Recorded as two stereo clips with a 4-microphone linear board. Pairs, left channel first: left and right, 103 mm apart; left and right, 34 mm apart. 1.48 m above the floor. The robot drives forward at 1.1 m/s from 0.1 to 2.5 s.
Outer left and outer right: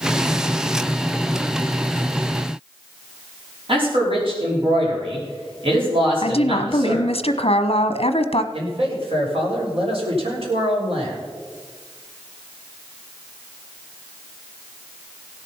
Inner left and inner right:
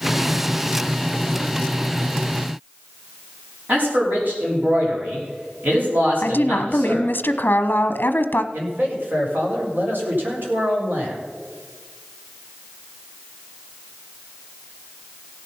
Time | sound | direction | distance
3.7 | a man speaking | 60° right (ahead or behind) | 5 m
6.2 | a woman speaking | 65° left (ahead or behind) | 0.9 m
8.5 | a man speaking | 65° right (ahead or behind) | 4 m